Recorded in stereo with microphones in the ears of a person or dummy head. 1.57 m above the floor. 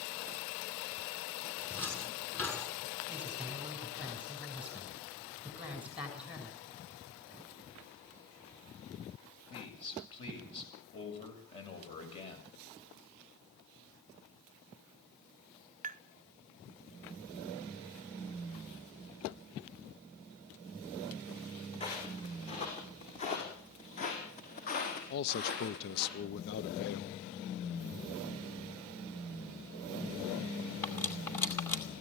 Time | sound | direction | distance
1.6 | a cupboard door | 10° left (ahead or behind) | 6 m
3.1 | a woman speaking | 5° right (ahead or behind) | 7.5 m
9.5 | a man speaking | 30° left (ahead or behind) | 7.5 m
15.8 | tapping | 40° right (ahead or behind) | 0.5 m
21.8 | footsteps | 30° left (ahead or behind) | 6 m
25.1 | a man speaking | 55° left (ahead or behind) | 0.7 m
30.8 | cutlery clinking | 10° left (ahead or behind) | 2.5 m